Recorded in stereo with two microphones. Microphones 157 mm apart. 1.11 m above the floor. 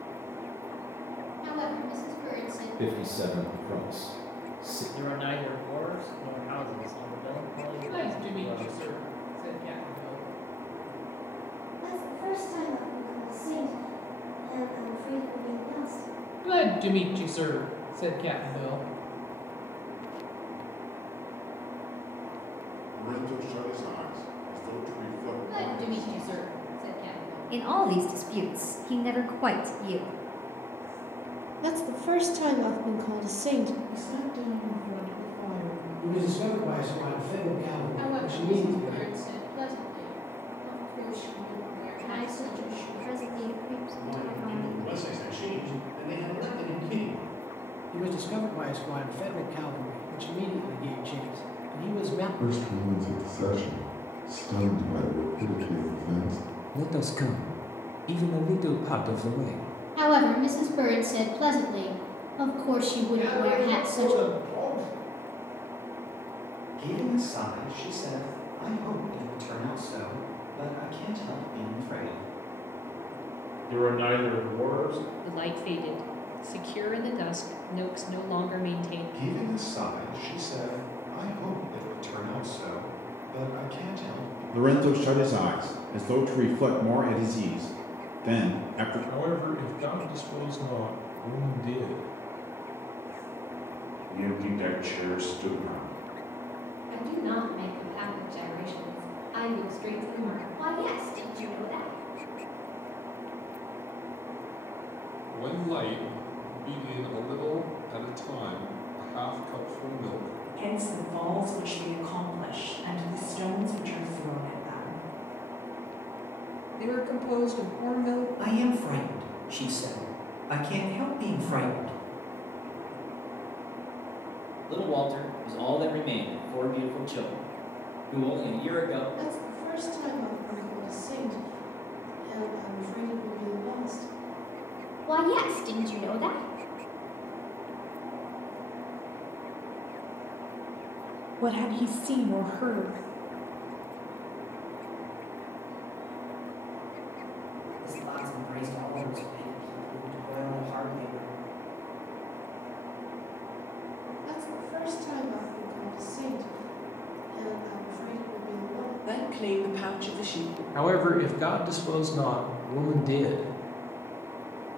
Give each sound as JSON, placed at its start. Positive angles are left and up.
{"t": 1.4, "sound": "a woman speaking", "side_deg": -45, "distance_m": 2.5}
{"t": 2.8, "sound": "a man speaking", "side_deg": -75, "distance_m": 0.7}
{"t": 4.9, "sound": "a man speaking", "side_deg": 45, "distance_m": 0.9}
{"t": 7.8, "sound": "a woman speaking", "side_deg": 15, "distance_m": 0.9}
{"t": 11.8, "sound": "a woman speaking", "side_deg": -60, "distance_m": 2.5}
{"t": 16.4, "sound": "a woman speaking", "side_deg": 40, "distance_m": 0.9}
{"t": 22.9, "sound": "a man speaking", "side_deg": -60, "distance_m": 1.5}
{"t": 25.5, "sound": "a woman speaking", "side_deg": -25, "distance_m": 1.4}
{"t": 27.5, "sound": "a woman speaking", "side_deg": -10, "distance_m": 0.6}
{"t": 31.6, "sound": "a woman speaking", "side_deg": -45, "distance_m": 0.6}
{"t": 33.9, "sound": "a woman speaking", "side_deg": -85, "distance_m": 2.0}
{"t": 36.0, "sound": "a man speaking", "side_deg": -60, "distance_m": 2.5}
{"t": 38.0, "sound": "a woman speaking", "side_deg": -70, "distance_m": 1.7}
{"t": 42.1, "sound": "a woman speaking", "side_deg": 0, "distance_m": 0.9}
{"t": 44.0, "sound": "a man speaking", "side_deg": -75, "distance_m": 3.0}
{"t": 47.9, "sound": "a man speaking", "side_deg": 10, "distance_m": 0.9}
{"t": 52.4, "sound": "a man speaking", "side_deg": -35, "distance_m": 1.8}
{"t": 56.7, "sound": "a man speaking", "side_deg": 20, "distance_m": 0.6}
{"t": 60.0, "sound": "a woman speaking", "side_deg": -35, "distance_m": 1.1}
{"t": 63.1, "sound": "a man speaking", "side_deg": -60, "distance_m": 2.5}
{"t": 66.8, "sound": "a man speaking", "side_deg": -60, "distance_m": 2.0}
{"t": 73.7, "sound": "a man speaking", "side_deg": -45, "distance_m": 2.0}
{"t": 75.2, "sound": "a woman speaking", "side_deg": 55, "distance_m": 0.6}
{"t": 79.1, "sound": "a man speaking", "side_deg": -50, "distance_m": 1.8}
{"t": 84.5, "sound": "a man speaking", "side_deg": -60, "distance_m": 0.5}
{"t": 89.1, "sound": "a man speaking", "side_deg": 85, "distance_m": 0.7}
{"t": 94.1, "sound": "a man speaking", "side_deg": -75, "distance_m": 2.5}
{"t": 96.9, "sound": "a woman speaking", "side_deg": -75, "distance_m": 3.0}
{"t": 100.6, "sound": "a woman speaking", "side_deg": -80, "distance_m": 3.0}
{"t": 105.3, "sound": "a man speaking", "side_deg": 20, "distance_m": 1.3}
{"t": 110.6, "sound": "a woman speaking", "side_deg": -60, "distance_m": 1.8}
{"t": 116.8, "sound": "a woman speaking", "side_deg": 80, "distance_m": 0.7}
{"t": 118.4, "sound": "a man speaking", "side_deg": -50, "distance_m": 1.6}
{"t": 124.7, "sound": "a man speaking", "side_deg": 25, "distance_m": 1.2}
{"t": 129.2, "sound": "a woman speaking", "side_deg": -60, "distance_m": 2.5}
{"t": 135.1, "sound": "a woman speaking", "side_deg": 30, "distance_m": 0.9}
{"t": 141.4, "sound": "a woman speaking", "side_deg": -35, "distance_m": 0.6}
{"t": 147.8, "sound": "a man speaking", "side_deg": -85, "distance_m": 3.0}
{"t": 154.2, "sound": "a woman speaking", "side_deg": -50, "distance_m": 1.7}
{"t": 159.1, "sound": "a woman speaking", "side_deg": 15, "distance_m": 1.1}
{"t": 160.8, "sound": "a man speaking", "side_deg": 20, "distance_m": 0.8}